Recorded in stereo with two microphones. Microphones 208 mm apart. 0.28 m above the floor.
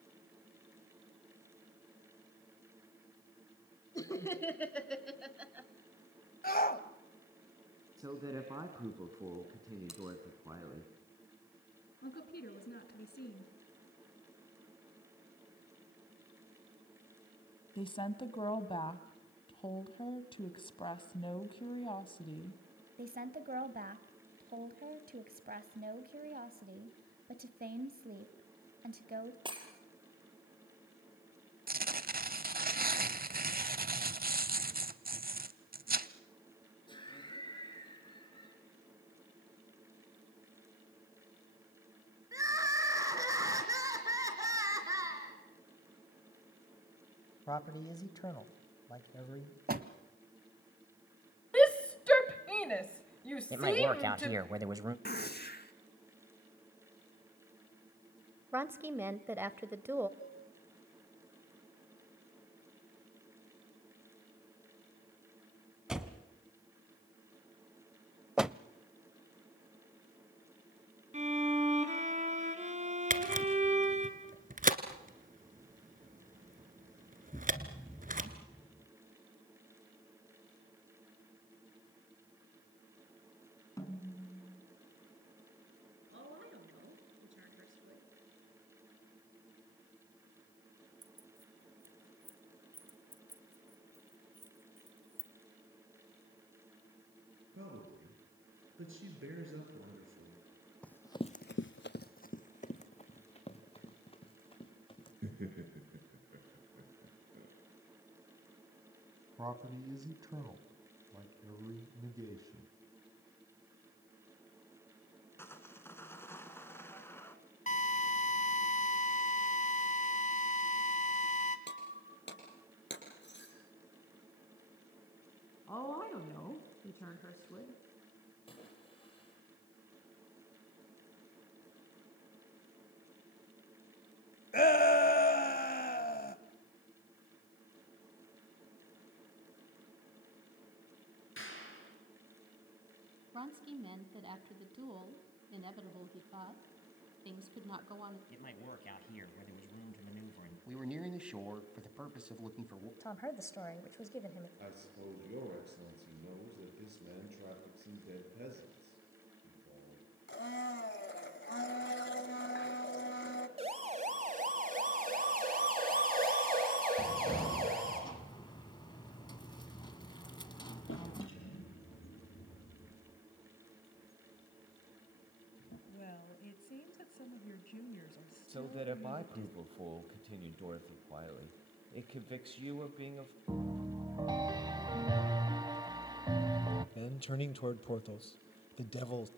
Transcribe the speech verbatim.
So that if I prove a fool, continued Dorothy quietly. Uncle Peter was not to be seen. They sent the girl back, told her to express no curiosity. They sent the girl back, told her to express no curiosity, but to feign sleep, and to go... Property is eternal, like every... Mister Penis, you it seem might work out to... here, where there was room... Vronsky meant that after the duel... But she bears up wonderfully. Property is eternal, like every negation. Oh, I don't know, returned Hurstwood. Vronsky meant that after the duel, inevitable he thought, things could not go on. It might work out here, where there was room to maneuver in. We were nearing the shore for the purpose of looking for... Tom heard the story, which was given him. I suppose your excellency knows that this man traffics in dead peasants. So that if I prove a fool, continued Dorothy quietly, it convicts you of being a fool. Then turning toward Porthos, the devil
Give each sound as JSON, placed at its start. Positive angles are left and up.
{"t": 4.0, "sound": "laughter", "side_deg": 15, "distance_m": 3.0}
{"t": 6.4, "sound": "a shout", "side_deg": 45, "distance_m": 1.3}
{"t": 8.0, "sound": "a man speaking", "side_deg": -15, "distance_m": 2.5}
{"t": 9.9, "sound": "chewing", "side_deg": 0, "distance_m": 8.0}
{"t": 12.0, "sound": "a woman speaking", "side_deg": 50, "distance_m": 3.5}
{"t": 17.8, "sound": "a woman speaking", "side_deg": 25, "distance_m": 1.8}
{"t": 23.0, "sound": "a woman speaking", "side_deg": -45, "distance_m": 1.6}
{"t": 29.4, "sound": "breaking glass", "side_deg": -25, "distance_m": 3.0}
{"t": 31.7, "sound": "tearing paper", "side_deg": -45, "distance_m": 0.7}
{"t": 36.9, "sound": "laughter", "side_deg": 25, "distance_m": 5.0}
{"t": 42.3, "sound": "crying", "side_deg": -15, "distance_m": 3.0}
{"t": 47.5, "sound": "a man speaking", "side_deg": 20, "distance_m": 1.8}
{"t": 49.7, "sound": "a door slam", "side_deg": -45, "distance_m": 1.3}
{"t": 51.5, "sound": "a shout", "side_deg": 5, "distance_m": 1.0}
{"t": 53.5, "sound": "a man speaking", "side_deg": -15, "distance_m": 1.1}
{"t": 55.0, "sound": "a gunshot", "side_deg": 50, "distance_m": 1.0}
{"t": 58.5, "sound": "a woman speaking", "side_deg": -10, "distance_m": 1.0}
{"t": 60.2, "sound": "dishes clattering", "side_deg": 70, "distance_m": 7.5}
{"t": 65.9, "sound": "a door slam", "side_deg": -5, "distance_m": 1.6}
{"t": 68.4, "sound": "a door slam", "side_deg": -5, "distance_m": 0.6}
{"t": 71.1, "sound": "a violin", "side_deg": -35, "distance_m": 3.0}
{"t": 73.1, "sound": "a camera shutter", "side_deg": -40, "distance_m": 1.7}
{"t": 77.3, "sound": "a thud", "side_deg": 10, "distance_m": 1.8}
{"t": 83.8, "sound": "a snare drum", "side_deg": 15, "distance_m": 3.5}
{"t": 86.1, "sound": "a woman speaking", "side_deg": -70, "distance_m": 4.5}
{"t": 91.0, "sound": "keys jangling", "side_deg": -70, "distance_m": 2.5}
{"t": 97.5, "sound": "a man speaking", "side_deg": -75, "distance_m": 6.0}
{"t": 100.8, "sound": "running footsteps", "side_deg": 5, "distance_m": 1.0}
{"t": 105.2, "sound": "laughter", "side_deg": -45, "distance_m": 4.5}
{"t": 109.4, "sound": "a man speaking", "side_deg": -20, "distance_m": 2.0}
{"t": 115.4, "sound": "sawing", "side_deg": 10, "distance_m": 2.0}
{"t": 117.7, "sound": "a drill", "side_deg": 40, "distance_m": 2.5}
{"t": 121.7, "sound": "breaking glass", "side_deg": 60, "distance_m": 5.0}
{"t": 125.7, "sound": "a woman speaking", "side_deg": 10, "distance_m": 2.5}
{"t": 128.5, "sound": "a splash", "side_deg": 25, "distance_m": 7.5}
{"t": 134.5, "sound": "a shout", "side_deg": 45, "distance_m": 1.4}
{"t": 141.4, "sound": "a clap", "side_deg": 75, "distance_m": 5.0}
{"t": 143.3, "sound": "a woman speaking", "side_deg": -25, "distance_m": 2.0}
{"t": 148.3, "sound": "a man speaking", "side_deg": 45, "distance_m": 2.5}
{"t": 150.7, "sound": "a man speaking", "side_deg": -5, "distance_m": 2.0}
{"t": 153.0, "sound": "a woman speaking", "side_deg": 15, "distance_m": 1.9}
{"t": 154.6, "sound": "a man speaking", "side_deg": -55, "distance_m": 7.5}
{"t": 160.3, "sound": "a blender", "side_deg": 60, "distance_m": 1.8}
{"t": 163.6, "sound": "a siren", "side_deg": -30, "distance_m": 2.0}
{"t": 167.0, "sound": "a cupboard door", "side_deg": 20, "distance_m": 1.1}
{"t": 170.9, "sound": "a drawer", "side_deg": 75, "distance_m": 5.0}
{"t": 175.9, "sound": "a woman speaking", "side_deg": 45, "distance_m": 1.7}
{"t": 178.5, "sound": "a man speaking", "side_deg": -25, "distance_m": 1.3}
{"t": 183.5, "sound": "a piano", "side_deg": -20, "distance_m": 1.0}
{"t": 186.9, "sound": "a man speaking", "side_deg": 25, "distance_m": 0.9}